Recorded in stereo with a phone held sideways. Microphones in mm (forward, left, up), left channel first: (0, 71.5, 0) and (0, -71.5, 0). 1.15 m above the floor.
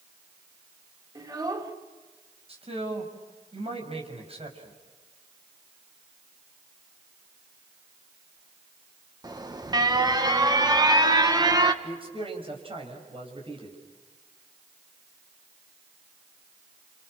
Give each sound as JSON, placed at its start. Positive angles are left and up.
{"t": 1.1, "sound": "a child speaking", "side_deg": -25, "distance_m": 3.0}
{"t": 2.5, "sound": "a man speaking", "side_deg": -45, "distance_m": 6.0}
{"t": 9.2, "sound": "an alarm", "side_deg": -30, "distance_m": 1.5}
{"t": 11.8, "sound": "a man speaking", "side_deg": -40, "distance_m": 6.5}